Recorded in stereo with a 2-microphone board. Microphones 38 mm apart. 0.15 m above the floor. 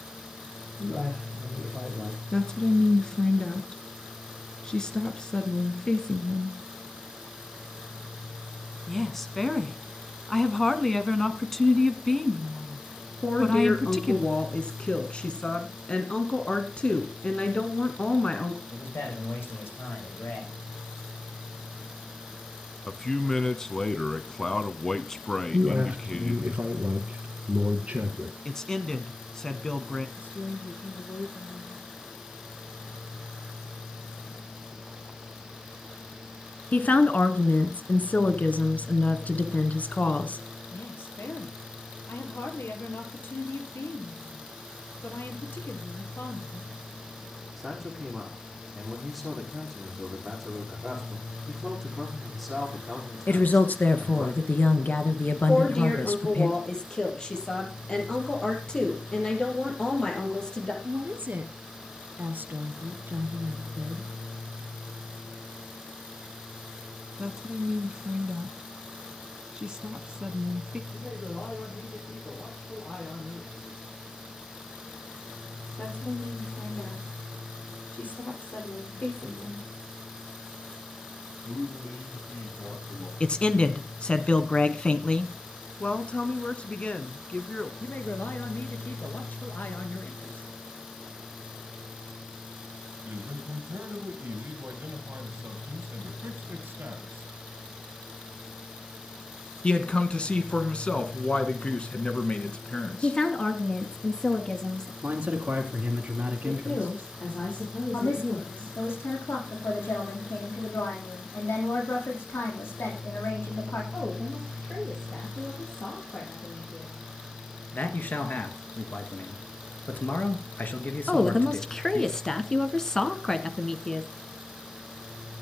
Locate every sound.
0.8 s a man speaking: 30° left (ahead or behind), 6 m
2.3 s a woman speaking: 20° left (ahead or behind), 1.8 m
8.9 s a woman speaking: 10° left (ahead or behind), 1.3 m
13.2 s a woman speaking: 30° left (ahead or behind), 1.5 m
18.7 s a man speaking: 75° left (ahead or behind), 8.5 m
22.9 s a man speaking: 15° left (ahead or behind), 1.1 m
25.5 s a man speaking: 35° right (ahead or behind), 1.6 m
28.4 s a man speaking: 15° left (ahead or behind), 1.4 m
30.2 s a woman speaking: 75° left (ahead or behind), 4.5 m
36.7 s a woman speaking: 45° left (ahead or behind), 1.5 m
40.7 s a woman speaking: 65° left (ahead or behind), 3 m
47.6 s a man speaking: centre (ahead or behind), 7.5 m
53.3 s a woman speaking: 50° left (ahead or behind), 1.8 m
55.5 s a woman speaking: 20° left (ahead or behind), 5 m
60.8 s a woman speaking: 50° right (ahead or behind), 2 m
67.2 s a woman speaking: 20° right (ahead or behind), 1.1 m
70.9 s a man speaking: 30° left (ahead or behind), 7 m
75.8 s a woman speaking: 50° left (ahead or behind), 10 m
81.4 s a man speaking: 75° left (ahead or behind), 8 m
83.2 s a man speaking: 30° left (ahead or behind), 1.4 m
85.8 s a woman speaking: 30° left (ahead or behind), 1.3 m
87.8 s a man speaking: 55° left (ahead or behind), 2.5 m
93.0 s a man speaking: 60° right (ahead or behind), 3 m
99.6 s a man speaking: 30° left (ahead or behind), 1.9 m
103.0 s a woman speaking: 25° left (ahead or behind), 1.7 m
105.0 s a man speaking: 35° right (ahead or behind), 2 m
106.4 s a woman speaking: 40° left (ahead or behind), 7 m
107.9 s a woman speaking: 80° left, 7 m
113.9 s a woman speaking: 30° left (ahead or behind), 8 m
117.7 s a man speaking: 50° left (ahead or behind), 2.5 m
121.1 s a woman speaking: 15° left (ahead or behind), 1.4 m